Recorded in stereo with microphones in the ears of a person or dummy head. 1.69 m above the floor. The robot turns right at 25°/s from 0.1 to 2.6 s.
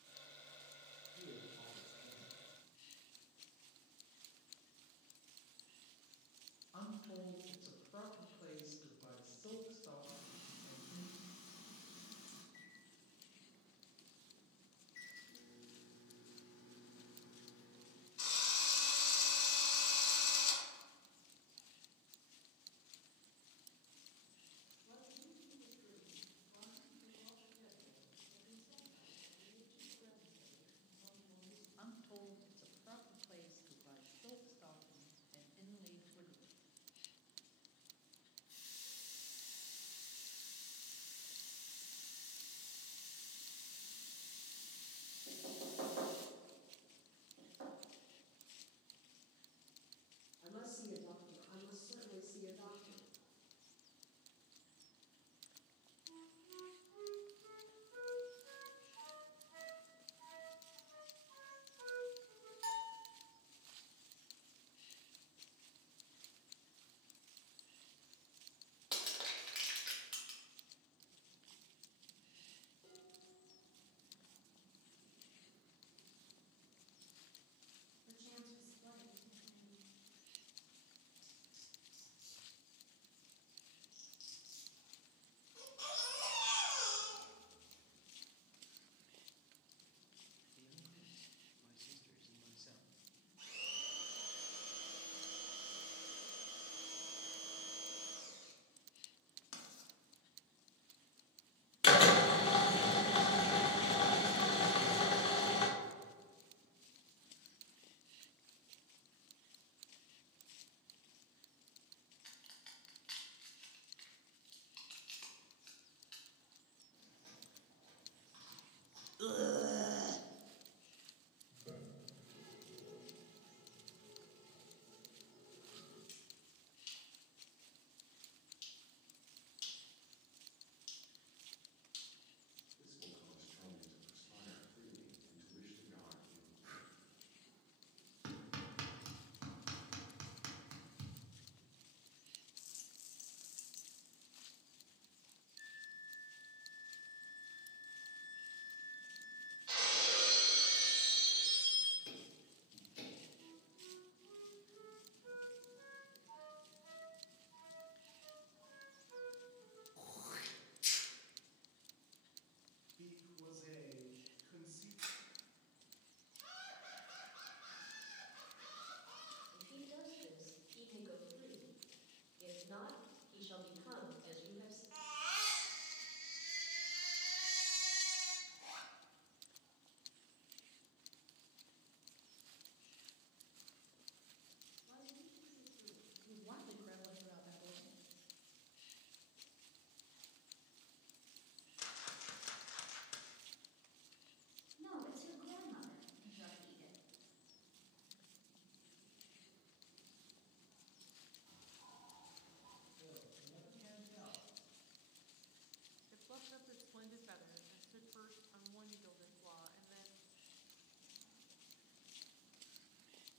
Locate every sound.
1.1 s a man speaking: 155° right, 1.1 m; by 2.4 s 125° right, 1.1 m
6.7 s a woman speaking: 30° left (ahead or behind), 1.0 m
10.1 s frying: 40° left (ahead or behind), 0.8 m
12.5 s a microwave: 65° left (ahead or behind), 0.8 m
18.2 s a drill: 70° left (ahead or behind), 1.7 m
24.9 s a woman speaking: 55° left (ahead or behind), 2 m
31.8 s a woman speaking: 10° left (ahead or behind), 0.8 m
38.5 s a running tap: 40° left (ahead or behind), 1.5 m
45.3 s knocking: 55° right (ahead or behind), 2 m
50.4 s a woman speaking: 20° left (ahead or behind), 1.8 m
56.1 s a flute: 65° right (ahead or behind), 0.8 m
62.6 s a bell: 55° right (ahead or behind), 1.3 m
68.9 s crushing: 5° right (ahead or behind), 1.6 m
72.8 s dishes clattering: 15° right (ahead or behind), 2 m
78.1 s a woman speaking: 60° right (ahead or behind), 2 m
81.2 s cutlery clinking: 20° left (ahead or behind), 1.5 m
85.5 s a baby crying: 15° left (ahead or behind), 2.5 m
90.6 s a man speaking: 5° left (ahead or behind), 0.9 m
93.4 s a blender: 45° right (ahead or behind), 2.5 m
99.5 s writing: 75° left (ahead or behind), 1.3 m
101.8 s a drill: 30° left (ahead or behind), 0.7 m
112.2 s a crack: 5° left (ahead or behind), 1.2 m
116.9 s chewing: 30° right (ahead or behind), 2 m
119.2 s a scream: 65° right (ahead or behind), 0.6 m
121.5 s a toilet flushing: 10° right (ahead or behind), 1.7 m
126.1 s a finger snap: 50° left (ahead or behind), 2 m
132.8 s a man speaking: 10° right (ahead or behind), 2 m
136.6 s breathing: 75° right (ahead or behind), 0.7 m
138.2 s hammering: 65° right (ahead or behind), 1.0 m
142.6 s a rattle: 75° left (ahead or behind), 0.6 m
145.6 s a flute: 65° right (ahead or behind), 1.0 m
149.7 s breaking glass: 25° right (ahead or behind), 1.8 m
152.1 s ticking: 60° left (ahead or behind), 1.5 m
153.4 s a flute: 85° right, 0.7 m
160.0 s throat clearing: 45° left (ahead or behind), 0.9 m
163.0 s a man speaking: 65° right (ahead or behind), 1.3 m
165.0 s a camera shutter: 55° right (ahead or behind), 1.3 m
166.4 s laughter: 10° left (ahead or behind), 2 m
169.5 s a woman speaking: 20° right (ahead or behind), 2.5 m
174.9 s a baby crying: 40° right (ahead or behind), 0.9 m
178.5 s a zipper: 50° left (ahead or behind), 1.4 m
184.9 s a woman speaking: 70° left (ahead or behind), 1.3 m
186.2 s a woman speaking: 50° right (ahead or behind), 0.9 m
191.8 s a whoosh: 75° left (ahead or behind), 0.6 m
194.8 s a woman speaking: 50° right (ahead or behind), 1.8 m
201.4 s a bird: 25° right (ahead or behind), 2.5 m
203.0 s a man speaking: 10° left (ahead or behind), 1.9 m
206.1 s a woman speaking: 65° right (ahead or behind), 0.5 m